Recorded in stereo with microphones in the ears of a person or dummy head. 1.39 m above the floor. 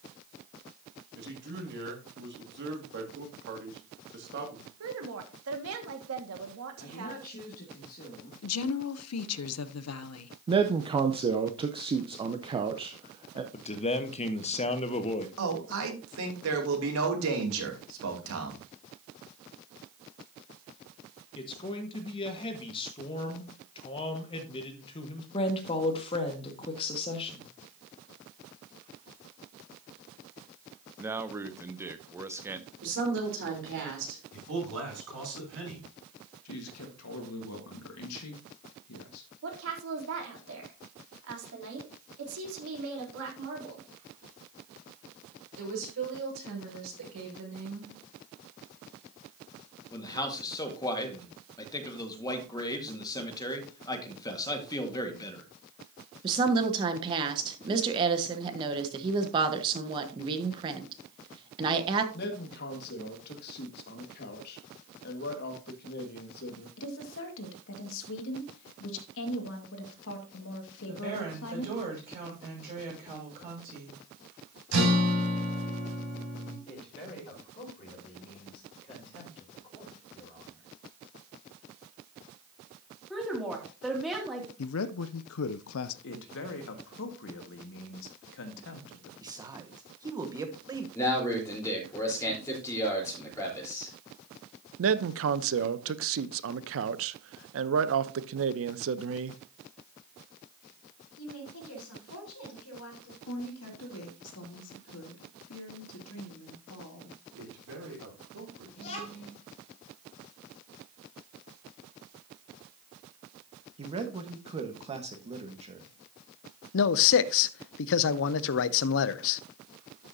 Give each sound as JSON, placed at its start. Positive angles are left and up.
{"t": 1.1, "sound": "a man speaking", "side_deg": -65, "distance_m": 2.0}
{"t": 4.8, "sound": "a woman speaking", "side_deg": -80, "distance_m": 1.7}
{"t": 6.8, "sound": "a man speaking", "side_deg": 50, "distance_m": 2.5}
{"t": 8.4, "sound": "a woman speaking", "side_deg": 80, "distance_m": 0.6}
{"t": 10.5, "sound": "a man speaking", "side_deg": -30, "distance_m": 0.7}
{"t": 13.5, "sound": "a man speaking", "side_deg": 25, "distance_m": 0.9}
{"t": 15.4, "sound": "a man speaking", "side_deg": -80, "distance_m": 2.5}
{"t": 21.4, "sound": "a man speaking", "side_deg": 35, "distance_m": 1.3}
{"t": 25.3, "sound": "a woman speaking", "side_deg": 35, "distance_m": 1.7}
{"t": 31.0, "sound": "a man speaking", "side_deg": -20, "distance_m": 0.8}
{"t": 32.8, "sound": "a woman speaking", "side_deg": -70, "distance_m": 4.0}
{"t": 34.3, "sound": "a man speaking", "side_deg": -85, "distance_m": 7.5}
{"t": 36.5, "sound": "a man speaking", "side_deg": 85, "distance_m": 1.5}
{"t": 39.4, "sound": "a woman speaking", "side_deg": -90, "distance_m": 3.0}
{"t": 45.6, "sound": "a woman speaking", "side_deg": -85, "distance_m": 6.0}
{"t": 49.9, "sound": "a man speaking", "side_deg": 20, "distance_m": 1.7}
{"t": 56.2, "sound": "a woman speaking", "side_deg": -20, "distance_m": 1.2}
{"t": 62.1, "sound": "a man speaking", "side_deg": 60, "distance_m": 1.8}
{"t": 66.8, "sound": "a woman speaking", "side_deg": 75, "distance_m": 1.9}
{"t": 70.9, "sound": "a woman speaking", "side_deg": -50, "distance_m": 6.0}
{"t": 74.7, "sound": "a guitar", "side_deg": -80, "distance_m": 7.5}
{"t": 76.7, "sound": "a man speaking", "side_deg": 35, "distance_m": 4.5}
{"t": 83.1, "sound": "a woman speaking", "side_deg": -5, "distance_m": 2.5}
{"t": 84.6, "sound": "a man speaking", "side_deg": 70, "distance_m": 0.5}
{"t": 86.0, "sound": "a man speaking", "side_deg": 65, "distance_m": 1.6}
{"t": 89.2, "sound": "a man speaking", "side_deg": -25, "distance_m": 1.1}
{"t": 91.0, "sound": "a man speaking", "side_deg": 20, "distance_m": 4.0}
{"t": 94.8, "sound": "a man speaking", "side_deg": -65, "distance_m": 0.7}
{"t": 101.2, "sound": "a woman speaking", "side_deg": 85, "distance_m": 4.0}
{"t": 103.2, "sound": "a woman speaking", "side_deg": 85, "distance_m": 3.0}
{"t": 107.3, "sound": "a man speaking", "side_deg": -85, "distance_m": 4.0}
{"t": 108.8, "sound": "a child speaking", "side_deg": 35, "distance_m": 3.5}
{"t": 113.8, "sound": "a man speaking", "side_deg": -35, "distance_m": 1.3}
{"t": 116.7, "sound": "a man speaking", "side_deg": 65, "distance_m": 0.5}